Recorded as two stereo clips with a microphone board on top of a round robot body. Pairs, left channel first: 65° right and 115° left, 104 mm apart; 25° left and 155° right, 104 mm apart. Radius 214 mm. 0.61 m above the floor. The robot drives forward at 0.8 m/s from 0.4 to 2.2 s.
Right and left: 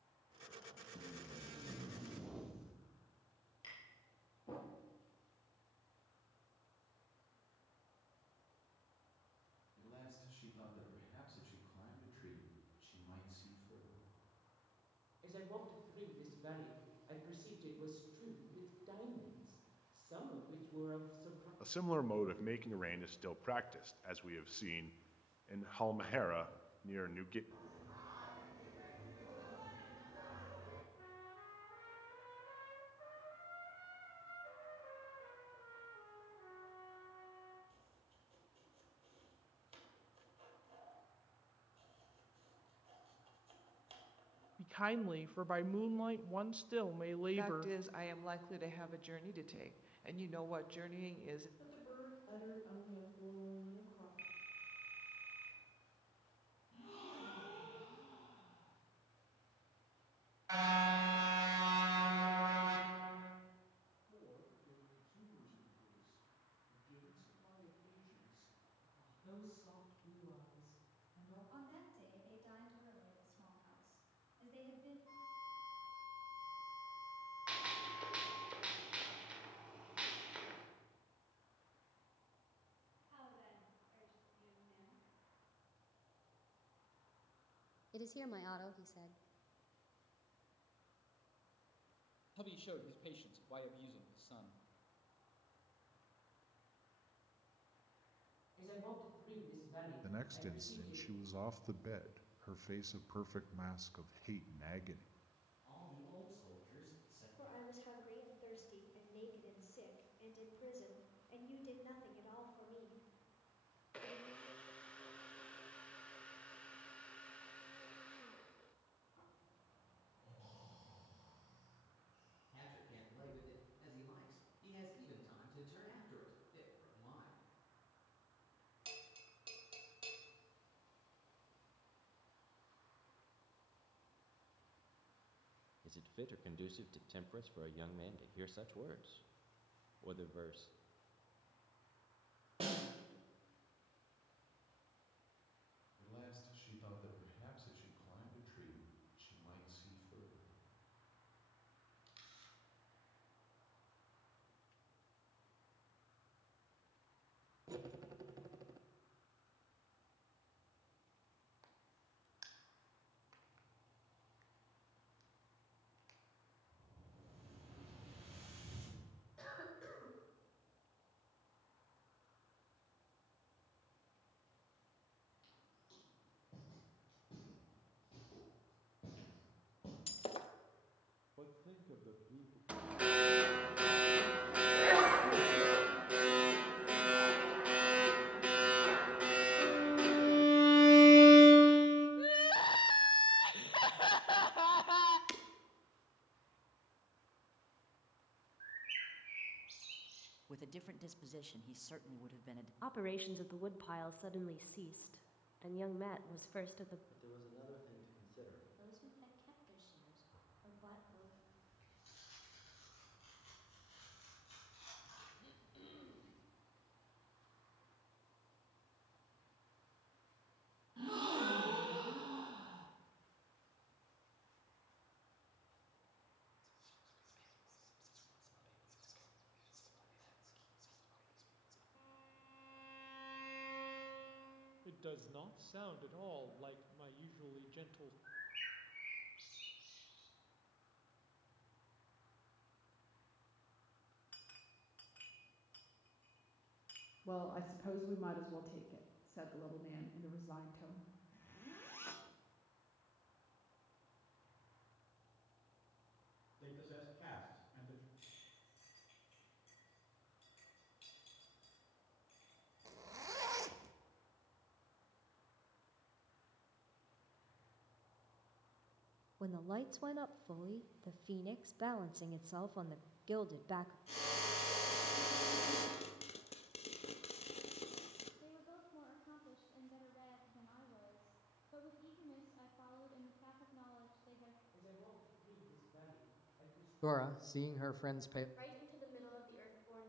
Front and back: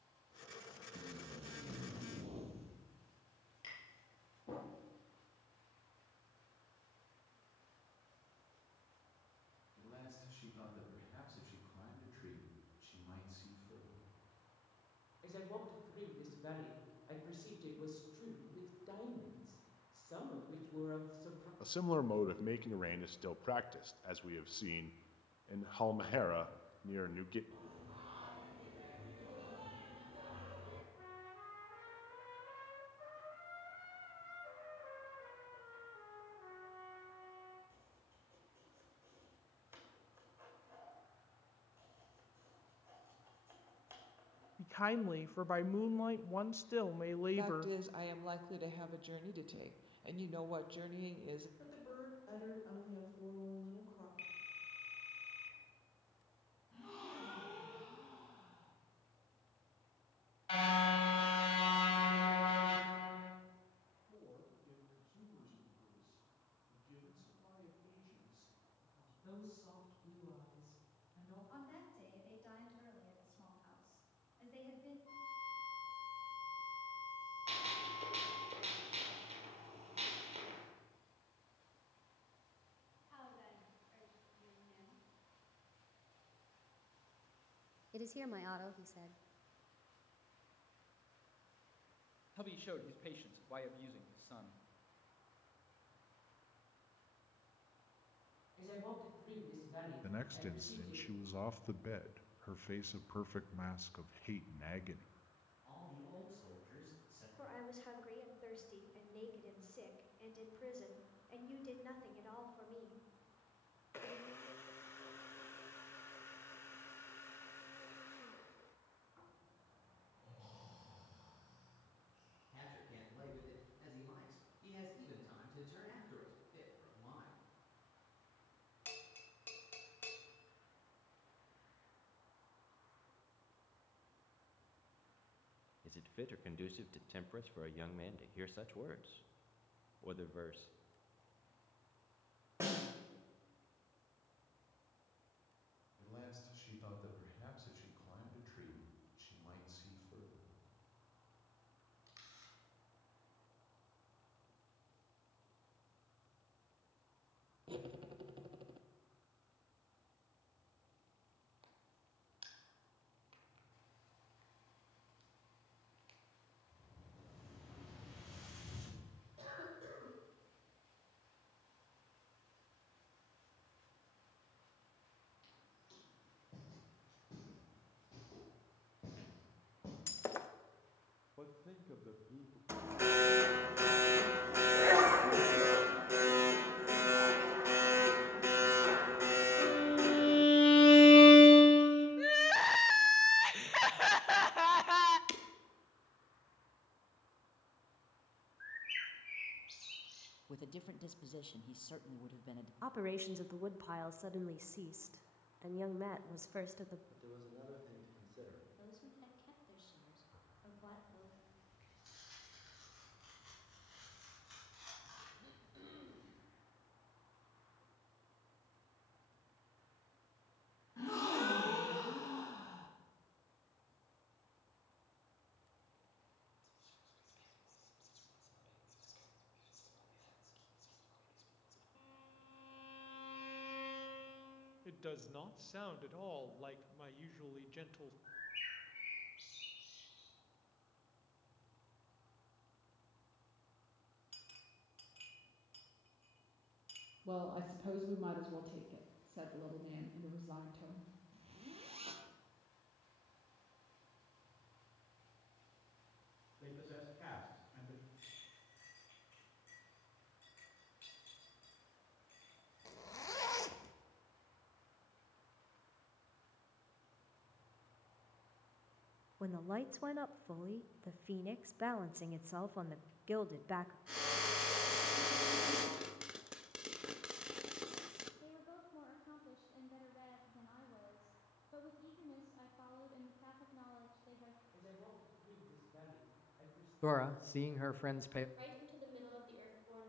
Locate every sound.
0.9 s tape being pulled: 115° right, 0.5 m; by 2.9 s 165° right, 1.3 m
3.6 s tapping: 25° right, 6 m
9.8 s a man speaking: 40° right, 8 m
15.2 s a woman speaking: 70° left, 4 m
21.6 s a man speaking: 10° left, 0.8 m
27.5 s singing: 170° left, 1.2 m
30.9 s a trumpet: 30° right, 8 m
37.7 s chopping: 135° left, 2 m
44.6 s a woman speaking: 50° left, 0.7 m
47.4 s a woman speaking: 170° right, 1.0 m
51.6 s a woman speaking: 30° right, 3.5 m
54.2 s a phone ringing: 40° left, 1.7 m
56.7 s a gasp: 60° right, 3 m
60.5 s a car horn: 55° left, 2.5 m
64.1 s a man speaking: 25° right, 8.5 m
69.2 s a woman speaking: 45° right, 7.5 m
71.5 s a woman speaking: 100° left, 6 m
75.1 s a violin: 10° right, 1.5 m
77.5 s a gunshot: 170° right, 1.9 m
83.1 s a woman speaking: 105° left, 5.5 m
87.9 s a woman speaking: 105° right, 0.9 m
92.4 s a man speaking: 50° right, 1.1 m
98.6 s a woman speaking: 25° right, 6 m
100.0 s a man speaking: 80° left, 0.7 m
105.6 s a man speaking: 50° right, 7 m
107.4 s a woman speaking: 60° right, 2.5 m
113.9 s a blender: 5° right, 1.2 m
119.2 s snoring: 75° right, 7.5 m
122.5 s a man speaking: 30° right, 7.5 m
128.8 s a bell: 90° left, 2 m
135.8 s a man speaking: 90° left, 0.7 m
142.6 s a snare drum: 135° left, 3 m
146.0 s a man speaking: 35° right, 3.5 m
152.1 s a camera shutter: 140° left, 3 m
157.7 s cutlery clinking: 170° left, 0.9 m
161.6 s a crack: 170° left, 1.3 m
166.7 s an explosion: 110° left, 5 m
169.4 s a cough: 150° right, 4 m
175.4 s footsteps: 20° right, 7.5 m; by 180.0 s 45° right, 7 m
180.1 s breaking glass: 45° right, 0.8 m
181.4 s a man speaking: 120° left, 1.2 m
182.7 s an alarm: 175° left, 1.0 m
189.6 s a violin: 10° right, 2.5 m
192.2 s crying: 65° right, 0.6 m
195.3 s breaking glass: 25° left, 0.8 m
198.6 s a bird: 110° left, 0.8 m
200.5 s a man speaking: 25° left, 1.0 m
202.8 s a woman speaking: 125° right, 1.0 m
207.1 s a man speaking: 110° right, 3 m
208.8 s a woman speaking: 65° left, 2.5 m
210.3 s tearing paper: 70° right, 6 m
215.4 s throat clearing: 105° right, 1.3 m
221.0 s a gasp: 80° left, 1.9 m
226.6 s whispering: 20° left, 2.5 m
231.9 s a violin: 5° right, 3 m
234.8 s a woman speaking: 110° left, 1.2 m
238.2 s a bird: 10° left, 4 m
244.3 s a clink: 140° right, 1.4 m
247.2 s a woman speaking: 130° right, 1.3 m
251.3 s a zipper: 135° right, 0.8 m
256.6 s a man speaking: 45° right, 8 m
258.2 s a clink: 45° right, 8.5 m
262.9 s a zipper: 70° left, 0.9 m
269.4 s a woman speaking: 140° left, 0.6 m
274.1 s a drill: 75° right, 7.5 m
275.9 s a pop: 75° right, 0.7 m
278.4 s a woman speaking: 25° right, 1.7 m
284.7 s a woman speaking: 55° right, 3.5 m
287.0 s a man speaking: 40° right, 0.7 m
288.6 s a woman speaking: 130° right, 3 m